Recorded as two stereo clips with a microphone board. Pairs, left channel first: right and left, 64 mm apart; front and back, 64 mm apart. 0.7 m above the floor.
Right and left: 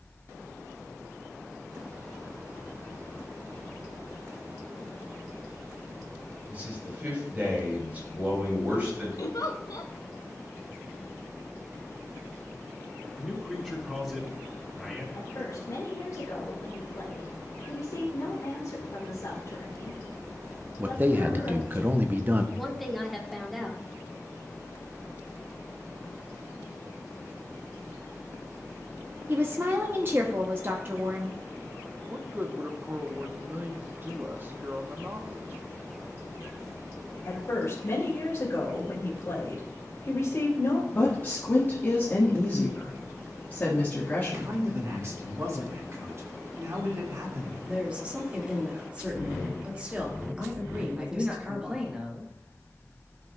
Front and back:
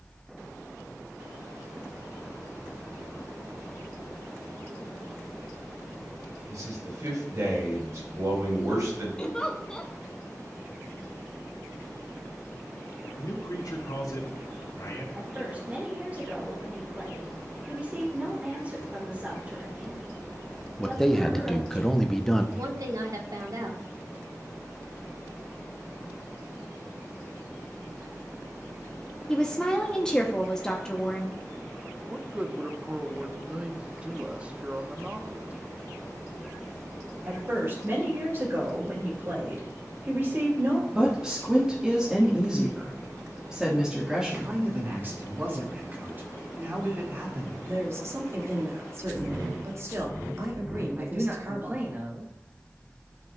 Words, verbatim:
This is the fifth day. It's blowing worse than... New creature calls it Ryan. At first, many years ago when he played, he received no answer from the Software King. What they had to do could only be done. One thing I have found out. He was smiling and cheerful, was Doctor Warren. What good would a pearl worth millions do us here on the Nautilus? At first, many years ago when he played, he received no... But squint is an easier, said Mister Gresham. Kind of an accident, wasn't it, Count? How did it happen? There's something in that, certainly. But still, I agree. I do not complain of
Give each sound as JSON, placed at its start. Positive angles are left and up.
{"t": 6.5, "sound": "a man speaking", "azimuth_deg": 150, "distance_m": 4.0}
{"t": 9.2, "sound": "a giggle", "azimuth_deg": -80, "distance_m": 0.9}
{"t": 13.2, "sound": "a man speaking", "azimuth_deg": 0, "distance_m": 3.0}
{"t": 15.1, "sound": "a woman speaking", "azimuth_deg": -115, "distance_m": 1.7}
{"t": 20.8, "sound": "a man speaking", "azimuth_deg": 75, "distance_m": 0.7}
{"t": 22.6, "sound": "a woman speaking", "azimuth_deg": 180, "distance_m": 1.3}
{"t": 29.3, "sound": "a woman speaking", "azimuth_deg": 70, "distance_m": 0.7}
{"t": 32.1, "sound": "a man speaking", "azimuth_deg": 120, "distance_m": 0.8}
{"t": 37.2, "sound": "a woman speaking", "azimuth_deg": -135, "distance_m": 2.5}
{"t": 40.9, "sound": "a woman speaking", "azimuth_deg": -110, "distance_m": 1.3}
{"t": 44.2, "sound": "a man speaking", "azimuth_deg": 125, "distance_m": 1.9}
{"t": 47.7, "sound": "a woman speaking", "azimuth_deg": 155, "distance_m": 1.7}
{"t": 51.0, "sound": "a man speaking", "azimuth_deg": 160, "distance_m": 1.0}